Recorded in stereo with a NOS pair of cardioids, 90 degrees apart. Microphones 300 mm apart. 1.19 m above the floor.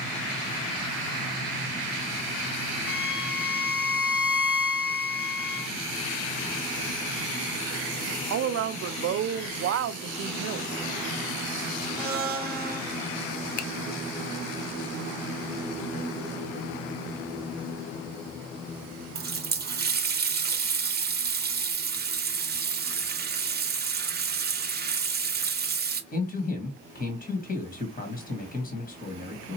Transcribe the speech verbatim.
All around were low, wild, and deep hills. And to him came two tailors who promised to make him some extraordinary clothes.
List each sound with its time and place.
2.9 s a violin: 5° right, 1.4 m
8.3 s a woman speaking: 45° right, 0.6 m
12.0 s a blender: 30° right, 0.9 m
13.6 s a finger snap: 60° left, 0.6 m
19.1 s a running tap: 30° right, 0.8 m
26.1 s a man speaking: 30° left, 1.3 m